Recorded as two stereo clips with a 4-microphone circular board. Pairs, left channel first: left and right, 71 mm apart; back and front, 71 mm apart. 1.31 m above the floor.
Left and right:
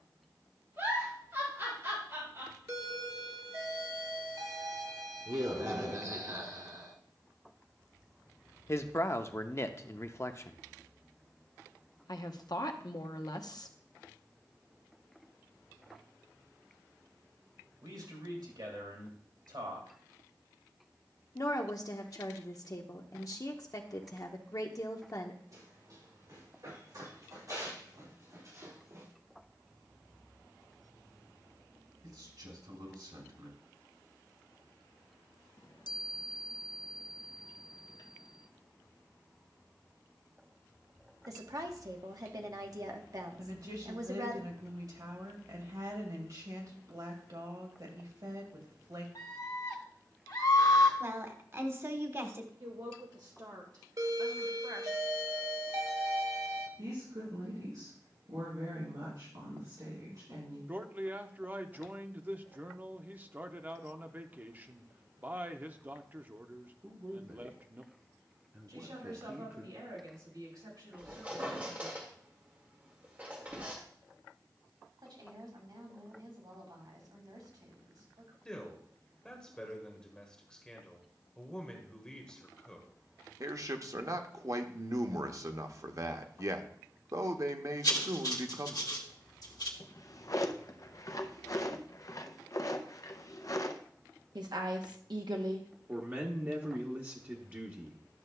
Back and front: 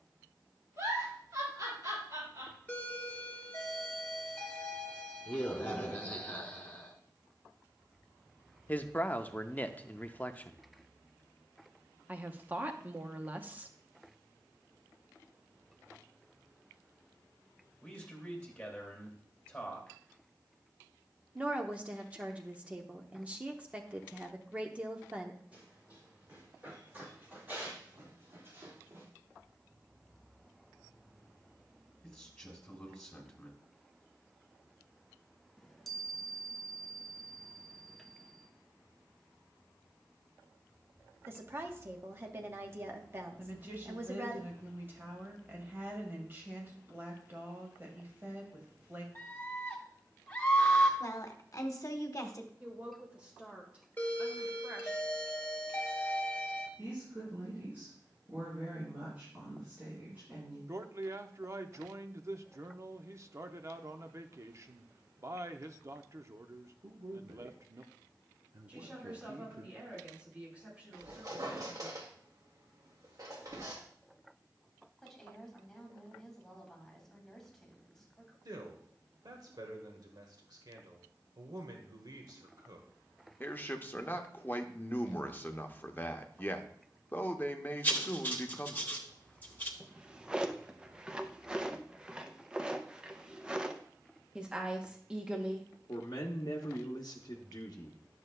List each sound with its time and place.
0.8 s a giggle: 40° right, 4.5 m
2.7 s a doorbell: 120° right, 1.3 m
8.7 s a man speaking: 120° left, 0.5 m
12.1 s a woman speaking: 65° left, 0.7 m
17.8 s a man speaking: 105° right, 2.5 m
21.4 s a woman speaking: 70° left, 0.7 m
25.5 s running footsteps: 65° right, 5.5 m; by 29.1 s 50° right, 3.5 m
32.0 s a man speaking: 100° right, 3 m
35.6 s a chime: 90° left, 0.9 m
41.3 s a woman speaking: 55° right, 1.1 m
43.4 s a woman speaking: 60° right, 2 m
49.1 s a scream: 125° left, 1.0 m
51.0 s a woman speaking: 140° right, 1.2 m
52.6 s a woman speaking: 70° right, 1.7 m
54.0 s a doorbell: 115° right, 1.1 m
56.8 s a woman speaking: 65° right, 4 m
60.7 s a man speaking: 30° right, 0.6 m
66.8 s a man speaking: 25° right, 1.0 m
68.7 s a woman speaking: 70° right, 4 m
71.0 s a squeak: 25° right, 1.6 m
75.0 s a woman speaking: 95° right, 2.5 m
78.5 s a man speaking: 15° left, 1.4 m
83.4 s a man speaking: 120° right, 0.8 m
87.8 s writing: 115° left, 1.1 m
89.8 s a drawer: 75° left, 0.5 m
94.3 s a woman speaking: 75° right, 0.9 m
95.9 s a man speaking: 150° right, 0.8 m